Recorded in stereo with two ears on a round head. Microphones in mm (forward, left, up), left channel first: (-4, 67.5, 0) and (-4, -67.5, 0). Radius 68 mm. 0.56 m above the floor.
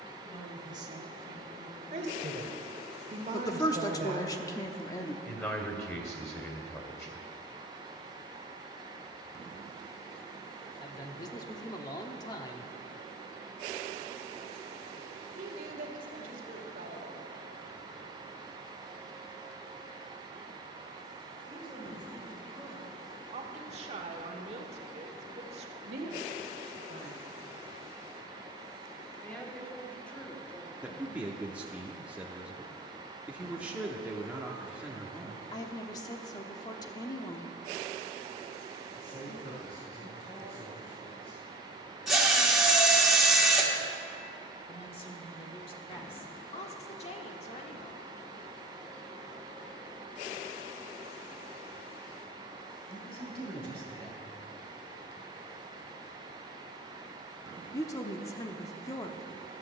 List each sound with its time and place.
0.2 s a woman speaking: 30° right (ahead or behind), 1.9 m
1.9 s a woman speaking: 50° right (ahead or behind), 1.9 m
3.3 s a woman speaking: 25° left (ahead or behind), 0.9 m
5.2 s a man speaking: 15° left (ahead or behind), 2 m
10.8 s a man speaking: 25° left (ahead or behind), 1.0 m
15.4 s a woman speaking: 60° right (ahead or behind), 2 m
21.5 s a woman speaking: centre (ahead or behind), 2.5 m
23.3 s a woman speaking: 45° right (ahead or behind), 1.4 m
25.8 s a woman speaking: 70° right (ahead or behind), 1.9 m
29.2 s a woman speaking: 10° left (ahead or behind), 1.7 m
30.8 s a man speaking: 10° right (ahead or behind), 1.1 m
35.5 s a woman speaking: 25° left (ahead or behind), 1.0 m
39.0 s a man speaking: 40° left (ahead or behind), 4 m
42.1 s a drill: centre (ahead or behind), 1.8 m
44.7 s a woman speaking: 40° left (ahead or behind), 1.2 m
46.5 s a woman speaking: 45° left (ahead or behind), 1.4 m
52.9 s a man speaking: 35° left (ahead or behind), 4 m
57.7 s a woman speaking: 20° left (ahead or behind), 0.9 m